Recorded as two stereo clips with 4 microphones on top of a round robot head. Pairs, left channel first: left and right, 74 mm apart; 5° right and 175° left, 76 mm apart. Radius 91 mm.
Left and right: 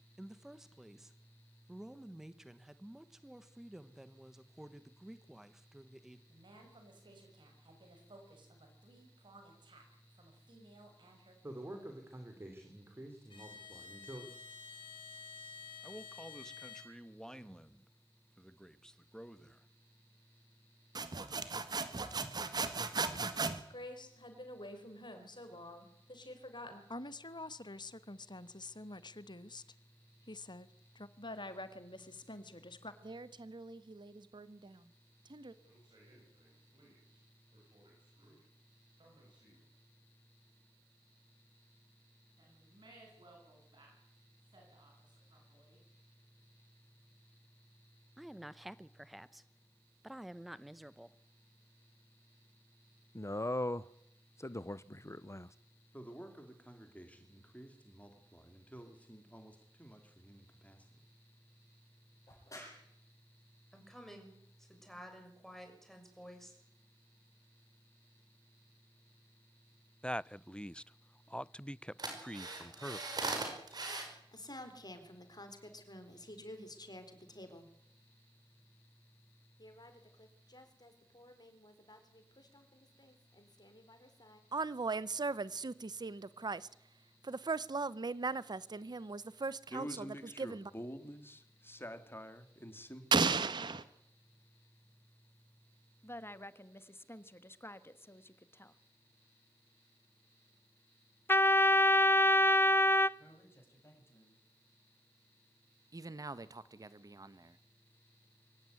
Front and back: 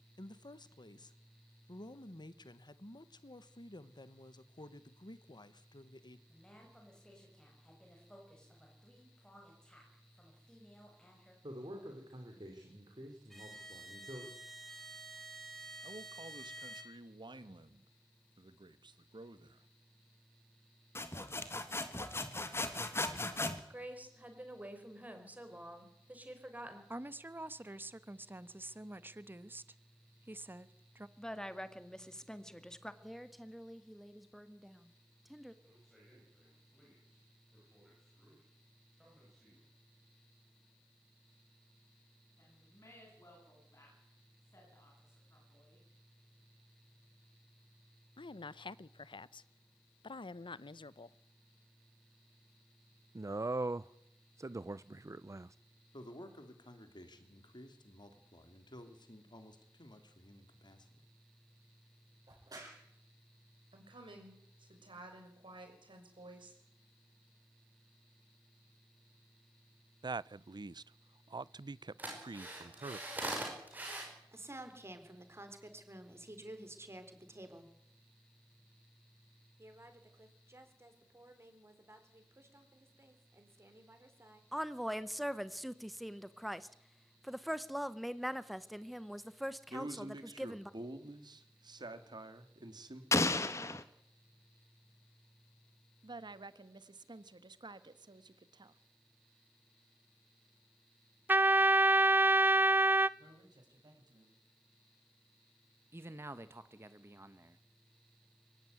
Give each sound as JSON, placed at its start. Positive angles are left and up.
{"t": 0.2, "sound": "a woman speaking", "azimuth_deg": -5, "distance_m": 1.4}
{"t": 6.3, "sound": "a woman speaking", "azimuth_deg": -90, "distance_m": 7.0}
{"t": 11.4, "sound": "a man speaking", "azimuth_deg": -150, "distance_m": 3.5}
{"t": 13.3, "sound": "a violin", "azimuth_deg": 80, "distance_m": 5.0}
{"t": 15.8, "sound": "a man speaking", "azimuth_deg": 170, "distance_m": 2.0}
{"t": 20.9, "sound": "sawing", "azimuth_deg": -65, "distance_m": 1.8}
{"t": 23.7, "sound": "a woman speaking", "azimuth_deg": 105, "distance_m": 4.0}
{"t": 26.9, "sound": "a woman speaking", "azimuth_deg": 110, "distance_m": 1.1}
{"t": 31.2, "sound": "a woman speaking", "azimuth_deg": 75, "distance_m": 2.0}
{"t": 33.0, "sound": "a woman speaking", "azimuth_deg": -95, "distance_m": 1.4}
{"t": 35.6, "sound": "a man speaking", "azimuth_deg": -95, "distance_m": 8.5}
{"t": 42.4, "sound": "a woman speaking", "azimuth_deg": -65, "distance_m": 9.5}
{"t": 48.2, "sound": "a woman speaking", "azimuth_deg": 0, "distance_m": 0.6}
{"t": 53.1, "sound": "a man speaking", "azimuth_deg": 135, "distance_m": 0.6}
{"t": 55.9, "sound": "a man speaking", "azimuth_deg": 15, "distance_m": 3.0}
{"t": 62.3, "sound": "a crack", "azimuth_deg": 135, "distance_m": 8.0}
{"t": 63.7, "sound": "a woman speaking", "azimuth_deg": 175, "distance_m": 6.5}
{"t": 70.0, "sound": "a man speaking", "azimuth_deg": 165, "distance_m": 0.6}
{"t": 72.0, "sound": "a drill", "azimuth_deg": -115, "distance_m": 5.5}
{"t": 74.3, "sound": "a woman speaking", "azimuth_deg": 120, "distance_m": 4.0}
{"t": 79.6, "sound": "a woman speaking", "azimuth_deg": 120, "distance_m": 4.5}
{"t": 84.5, "sound": "a woman speaking", "azimuth_deg": -95, "distance_m": 0.8}
{"t": 89.7, "sound": "a man speaking", "azimuth_deg": 150, "distance_m": 2.5}
{"t": 93.1, "sound": "an explosion", "azimuth_deg": -65, "distance_m": 1.0}
{"t": 96.0, "sound": "a woman speaking", "azimuth_deg": 150, "distance_m": 1.3}
{"t": 101.3, "sound": "a trumpet", "azimuth_deg": 125, "distance_m": 0.8}
{"t": 103.2, "sound": "a man speaking", "azimuth_deg": 145, "distance_m": 7.5}
{"t": 105.9, "sound": "a man speaking", "azimuth_deg": -125, "distance_m": 1.2}